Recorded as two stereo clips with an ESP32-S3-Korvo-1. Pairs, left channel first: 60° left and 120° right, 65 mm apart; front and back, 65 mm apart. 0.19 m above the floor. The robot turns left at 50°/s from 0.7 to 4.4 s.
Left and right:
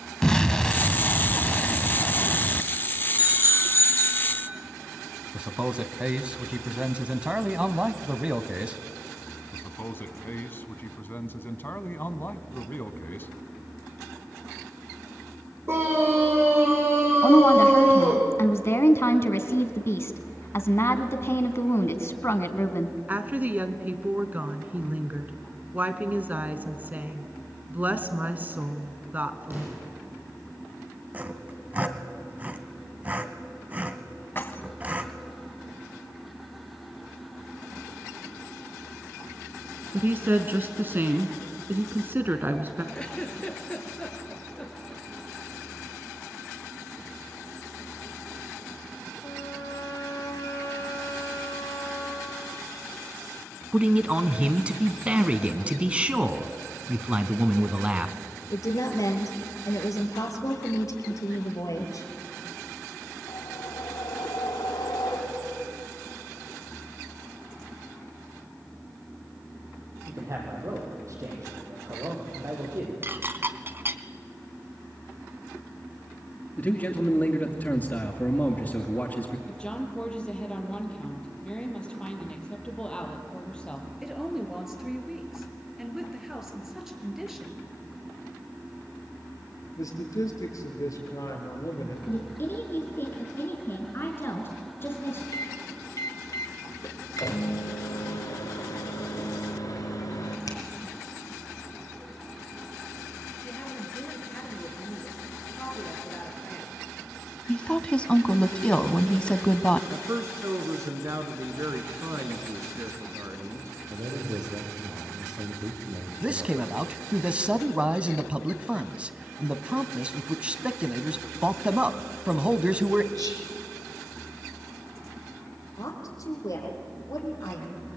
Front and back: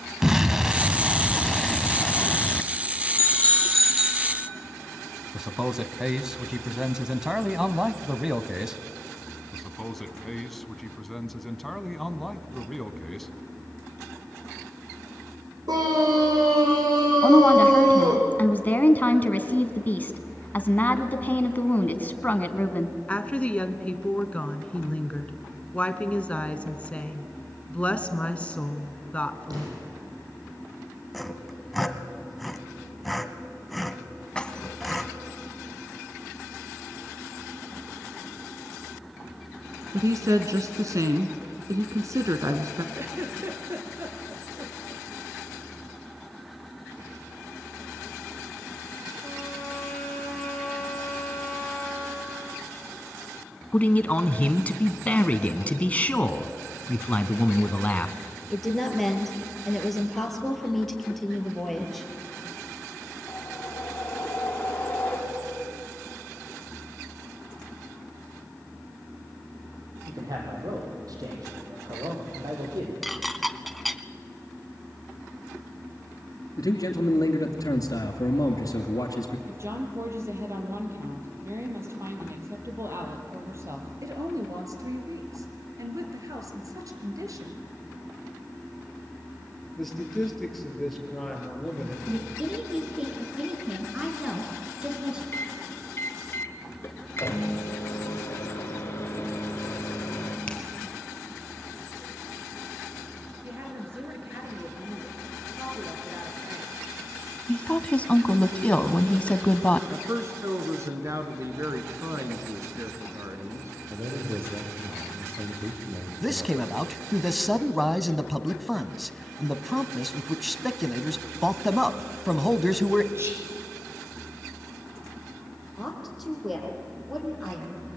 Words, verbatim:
The supposed case which he presents is entirely unlike the real case. The supposed case which he presents is entirely unlike the real case. Onawandah heard him, and was there in time to receive the beast. As mad with the pain of the wound, it sprung at Reuben. After the young people were gone, he lingered, wiping his eyes and saying, "Bless my soul," thoughtfully. But he said just the same that he considered I was better. Putting it on him to be buried in, to be sure, replied the woman with a laugh. It did not mend, and it was impossible for me to continue the voyage. You can have my robe in exchange for your corona, and I will give it. The two gentlemen lingered at the turnstile for a moment or so to watch his... If John forges ahead on one count, Mary must find an acceptable outlet for herself. It only wants three weeks, and with the house in such a condition. The statistics of this crime are limited. And if any of you think of anything I don't, just mention it. She had a good academy of music, popular for that of France. He thought his uncle looked ill when he said goodbye. The first toad was undoubtedly very kind to his careful guardians. This came about through the sudden rise in the public funds and the promptness with which speculators bought them up from holders who were ought to wear wooden iron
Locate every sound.
0.2 s an explosion: 120° left, 0.8 m; by 2.7 s 20° left, 0.8 m
3.2 s a bicycle bell: 55° right, 3.5 m; by 4.4 s 115° right, 3.5 m
5.3 s a man speaking: 120° right, 1.0 m
9.5 s a man speaking: 85° left, 1.2 m
15.7 s a scream: 170° right, 7.5 m
17.2 s a woman speaking: 50° left, 1.8 m
23.1 s a woman speaking: 65° right, 1.9 m
29.5 s an explosion: 175° right, 9 m
31.1 s sawing: 90° right, 1.4 m
34.4 s keys jangling: 65° left, 1.2 m
39.9 s a woman speaking: 170° right, 1.7 m
42.9 s a giggle: 135° left, 3 m
49.2 s a trumpet: 80° left, 3 m
53.7 s a man speaking: 60° right, 1.5 m
58.5 s a woman speaking: 90° left, 4 m
63.3 s a whoosh: 65° left, 9 m
70.0 s a man speaking: 160° right, 7 m
73.0 s dishes clattering: 90° right, 1.1 m
76.6 s a man speaking: straight ahead, 2.5 m
79.5 s a woman speaking: 135° left, 4.5 m
84.0 s a woman speaking: 155° left, 4 m
89.8 s a man speaking: 90° left, 5 m
92.1 s a woman speaking: 110° left, 3 m
95.3 s a microwave: 45° left, 2.5 m
100.5 s a finger snap: 70° left, 4.5 m
103.4 s a woman speaking: 130° left, 4 m
107.5 s a woman speaking: 15° left, 1.0 m
109.9 s a man speaking: 150° right, 3 m
113.9 s a man speaking: 125° right, 6 m
116.2 s a man speaking: 90° right, 1.0 m
123.2 s whispering: 130° right, 5.5 m
125.8 s a woman speaking: 95° left, 6.5 m